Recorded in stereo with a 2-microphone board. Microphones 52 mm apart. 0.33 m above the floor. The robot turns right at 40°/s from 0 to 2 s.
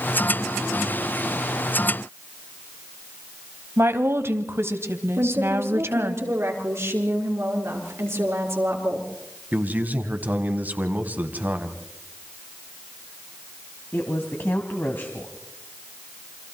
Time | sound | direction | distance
3.8 | a woman speaking | 55° right (ahead or behind) | 1.9 m
5.2 | a woman speaking | 55° right (ahead or behind) | 5 m
9.5 | a man speaking | 35° right (ahead or behind) | 1.9 m
13.9 | a woman speaking | 40° left (ahead or behind) | 2.5 m